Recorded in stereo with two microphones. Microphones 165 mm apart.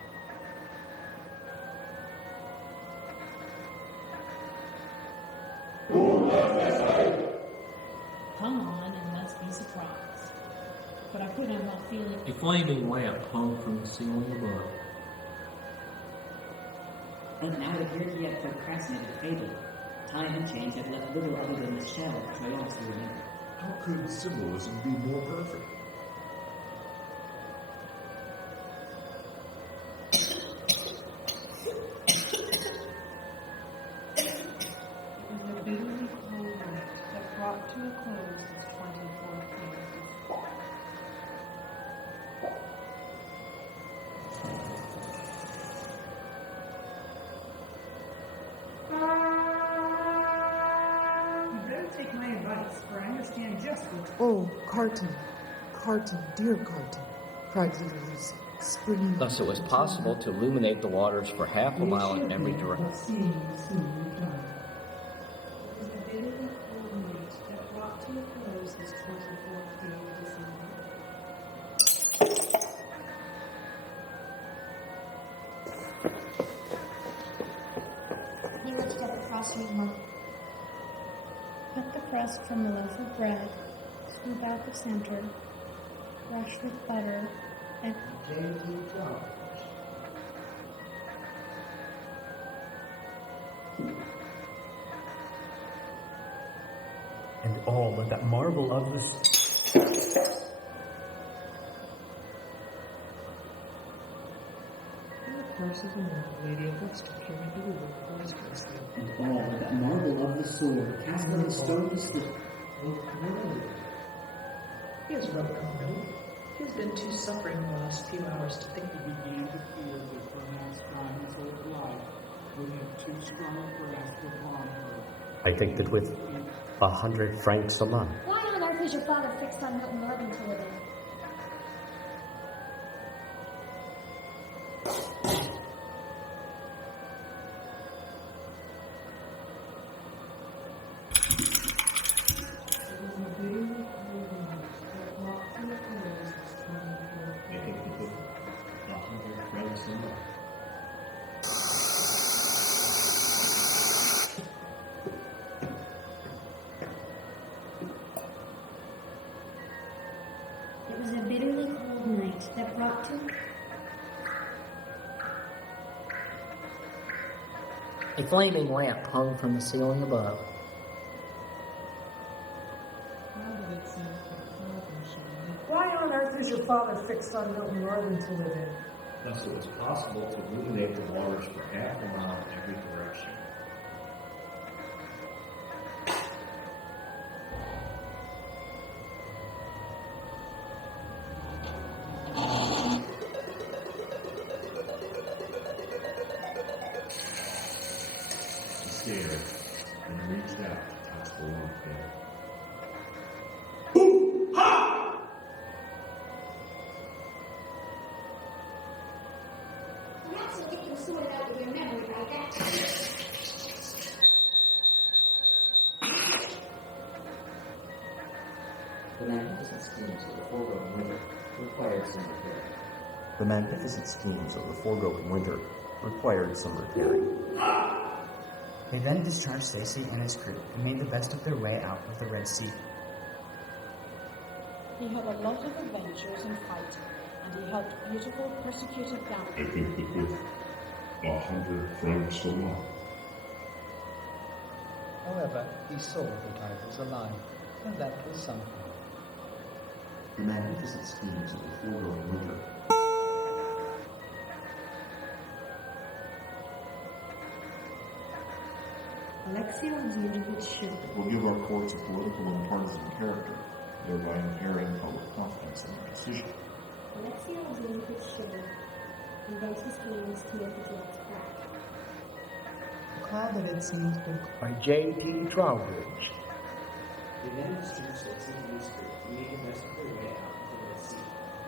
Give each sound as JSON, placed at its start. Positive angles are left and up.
{"t": 5.9, "sound": "a shout", "side_deg": 55, "distance_m": 4.5}
{"t": 8.4, "sound": "a woman speaking", "side_deg": 45, "distance_m": 1.7}
{"t": 12.3, "sound": "a man speaking", "side_deg": 35, "distance_m": 2.5}
{"t": 17.4, "sound": "a man speaking", "side_deg": 50, "distance_m": 3.0}
{"t": 23.6, "sound": "a man speaking", "side_deg": 15, "distance_m": 4.5}
{"t": 30.1, "sound": "a cough", "side_deg": 50, "distance_m": 2.0}
{"t": 35.2, "sound": "a woman speaking", "side_deg": 10, "distance_m": 2.5}
{"t": 40.3, "sound": "a pop", "side_deg": 65, "distance_m": 5.5}
{"t": 44.1, "sound": "keys jangling", "side_deg": 35, "distance_m": 7.0}
{"t": 48.9, "sound": "a trumpet", "side_deg": 45, "distance_m": 9.0}
{"t": 51.5, "sound": "a woman speaking", "side_deg": 75, "distance_m": 5.0}
{"t": 54.2, "sound": "a woman speaking", "side_deg": 20, "distance_m": 0.9}
{"t": 59.2, "sound": "a man speaking", "side_deg": 30, "distance_m": 1.0}
{"t": 61.8, "sound": "a woman speaking", "side_deg": 60, "distance_m": 7.0}
{"t": 65.6, "sound": "a woman speaking", "side_deg": 60, "distance_m": 8.0}
{"t": 71.8, "sound": "breaking glass", "side_deg": 45, "distance_m": 1.0}
{"t": 75.7, "sound": "running footsteps", "side_deg": -20, "distance_m": 1.0}
{"t": 78.6, "sound": "a woman speaking", "side_deg": -25, "distance_m": 2.5}
{"t": 81.8, "sound": "a woman speaking", "side_deg": 50, "distance_m": 1.4}
{"t": 88.0, "sound": "a man speaking", "side_deg": 70, "distance_m": 10.0}
{"t": 93.8, "sound": "a thud", "side_deg": 50, "distance_m": 9.0}
{"t": 97.4, "sound": "a man speaking", "side_deg": 15, "distance_m": 1.5}
{"t": 99.2, "sound": "breaking glass", "side_deg": 75, "distance_m": 4.5}
{"t": 105.3, "sound": "a woman speaking", "side_deg": 70, "distance_m": 3.5}
{"t": 109.0, "sound": "a man speaking", "side_deg": 60, "distance_m": 4.5}
{"t": 111.2, "sound": "a man speaking", "side_deg": 60, "distance_m": 8.0}
{"t": 115.1, "sound": "a woman speaking", "side_deg": 5, "distance_m": 5.5}
{"t": 118.9, "sound": "a woman speaking", "side_deg": 50, "distance_m": 4.0}
{"t": 125.4, "sound": "a man speaking", "side_deg": -20, "distance_m": 1.0}
{"t": 128.3, "sound": "a woman speaking", "side_deg": 35, "distance_m": 2.0}
{"t": 134.8, "sound": "writing", "side_deg": 45, "distance_m": 9.5}
{"t": 141.1, "sound": "typing on a keyboard", "side_deg": -35, "distance_m": 1.8}
{"t": 142.9, "sound": "a woman speaking", "side_deg": 80, "distance_m": 8.0}
{"t": 147.5, "sound": "a man speaking", "side_deg": 70, "distance_m": 6.5}
{"t": 151.4, "sound": "boiling", "side_deg": 25, "distance_m": 0.9}
{"t": 154.4, "sound": "footsteps", "side_deg": 35, "distance_m": 2.5}
{"t": 158.2, "sound": "a clink", "side_deg": 55, "distance_m": 1.0}
{"t": 160.9, "sound": "a woman speaking", "side_deg": 45, "distance_m": 4.0}
{"t": 163.3, "sound": "dripping", "side_deg": 70, "distance_m": 3.5}
{"t": 168.2, "sound": "a man speaking", "side_deg": 25, "distance_m": 1.1}
{"t": 173.2, "sound": "a woman speaking", "side_deg": 35, "distance_m": 3.5}
{"t": 175.7, "sound": "a woman speaking", "side_deg": 15, "distance_m": 2.5}
{"t": 179.2, "sound": "a man speaking", "side_deg": 70, "distance_m": 5.0}
{"t": 186.1, "sound": "a snare drum", "side_deg": 80, "distance_m": 8.5}
{"t": 187.5, "sound": "a sliding door", "side_deg": 35, "distance_m": 1.4}
{"t": 193.1, "sound": "a ringtone", "side_deg": 85, "distance_m": 7.0}
{"t": 197.1, "sound": "frying", "side_deg": 70, "distance_m": 2.0}
{"t": 198.8, "sound": "a man speaking", "side_deg": 75, "distance_m": 3.5}
{"t": 203.9, "sound": "a shout", "side_deg": 5, "distance_m": 1.2}
{"t": 210.2, "sound": "a woman speaking", "side_deg": 55, "distance_m": 7.5}
{"t": 212.5, "sound": "a crack", "side_deg": 90, "distance_m": 5.0}
{"t": 214.2, "sound": "a fire alarm", "side_deg": 60, "distance_m": 3.5}
{"t": 216.0, "sound": "a drill", "side_deg": 10, "distance_m": 2.5}
{"t": 219.2, "sound": "a man speaking", "side_deg": 75, "distance_m": 8.5}
{"t": 223.4, "sound": "a man speaking", "side_deg": 20, "distance_m": 1.1}
{"t": 226.9, "sound": "a shout", "side_deg": 30, "distance_m": 6.0}
{"t": 228.9, "sound": "a man speaking", "side_deg": -20, "distance_m": 1.3}
{"t": 235.0, "sound": "a woman speaking", "side_deg": 30, "distance_m": 1.8}
{"t": 239.6, "sound": "a man speaking", "side_deg": 75, "distance_m": 7.5}
{"t": 245.2, "sound": "a man speaking", "side_deg": -5, "distance_m": 1.6}
{"t": 250.4, "sound": "a man speaking", "side_deg": -25, "distance_m": 4.5}
{"t": 252.9, "sound": "a guitar", "side_deg": -15, "distance_m": 0.5}
{"t": 259.4, "sound": "a woman speaking", "side_deg": 60, "distance_m": 3.5}
{"t": 261.0, "sound": "a man speaking", "side_deg": 60, "distance_m": 2.5}
{"t": 267.1, "sound": "a woman speaking", "side_deg": 40, "distance_m": 8.0}
{"t": 273.2, "sound": "a woman speaking", "side_deg": -20, "distance_m": 1.3}
{"t": 274.6, "sound": "a man speaking", "side_deg": 10, "distance_m": 0.9}
{"t": 277.4, "sound": "a man speaking", "side_deg": 80, "distance_m": 7.5}